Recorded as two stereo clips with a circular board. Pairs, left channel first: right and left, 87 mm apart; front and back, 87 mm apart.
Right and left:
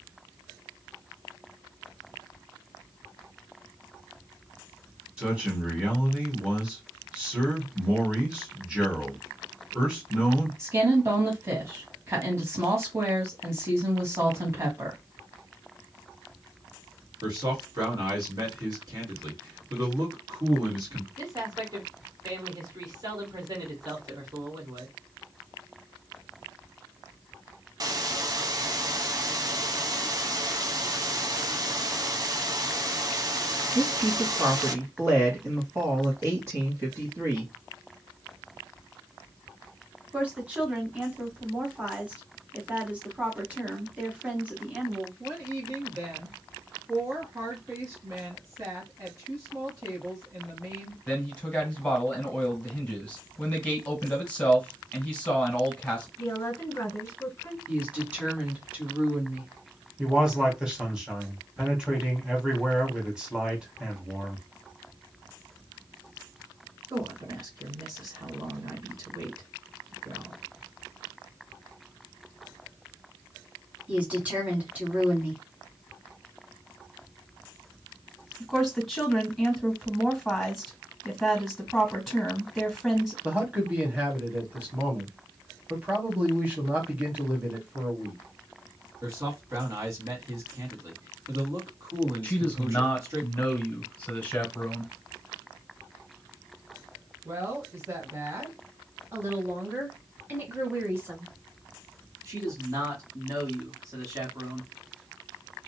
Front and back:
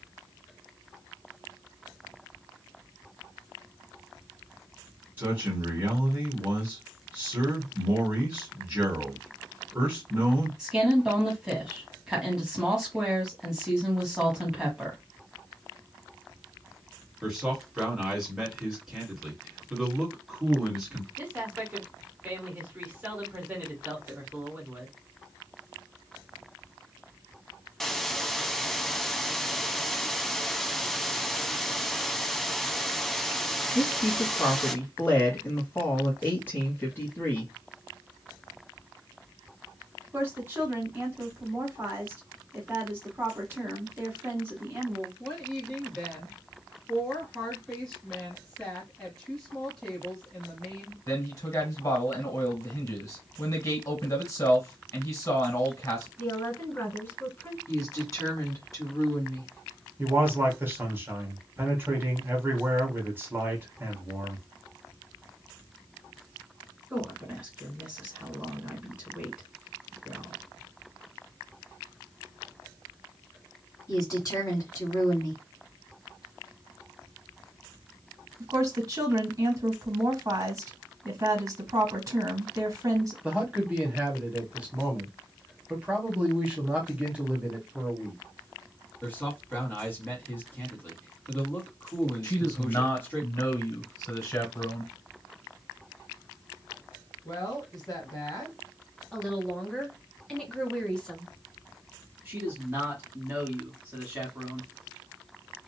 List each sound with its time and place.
5.2 s a man speaking: 155° left, 1.4 m
10.6 s a woman speaking: 105° left, 1.4 m
17.2 s a man speaking: 100° left, 1.7 m
21.2 s a man speaking: 115° left, 1.7 m
27.8 s a hiss: 85° left, 0.5 m
33.8 s a woman speaking: 50° left, 1.2 m
40.1 s a woman speaking: 150° left, 1.5 m
45.2 s a woman speaking: 85° left, 1.3 m
51.1 s a man speaking: 20° right, 1.6 m
56.2 s a woman speaking: 40° right, 1.6 m
57.7 s a woman speaking: 25° left, 1.9 m
60.0 s a man speaking: 160° left, 1.3 m
66.9 s a woman speaking: 110° left, 2 m
73.9 s a woman speaking: 25° left, 1.9 m
78.4 s a woman speaking: 175° left, 1.9 m
83.2 s a man speaking: 130° left, 1.2 m
89.0 s a man speaking: 55° left, 1.5 m
92.2 s a man speaking: 25° right, 1.5 m
97.2 s a woman speaking: 35° left, 1.9 m
99.1 s a woman speaking: 70° left, 1.1 m
102.2 s a man speaking: 125° left, 1.4 m